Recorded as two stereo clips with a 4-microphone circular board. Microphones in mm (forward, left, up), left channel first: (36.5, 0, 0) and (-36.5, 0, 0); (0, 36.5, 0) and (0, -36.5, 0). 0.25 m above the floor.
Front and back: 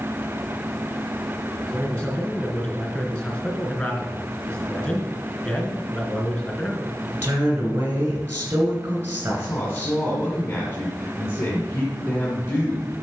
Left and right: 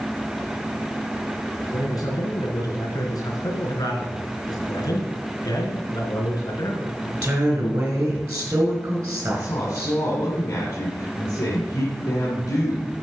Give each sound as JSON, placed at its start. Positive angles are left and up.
{"t": 1.6, "sound": "a man speaking", "azimuth_deg": 65, "distance_m": 3.5}
{"t": 7.2, "sound": "a woman speaking", "azimuth_deg": -120, "distance_m": 2.5}
{"t": 9.3, "sound": "a woman speaking", "azimuth_deg": 50, "distance_m": 2.0}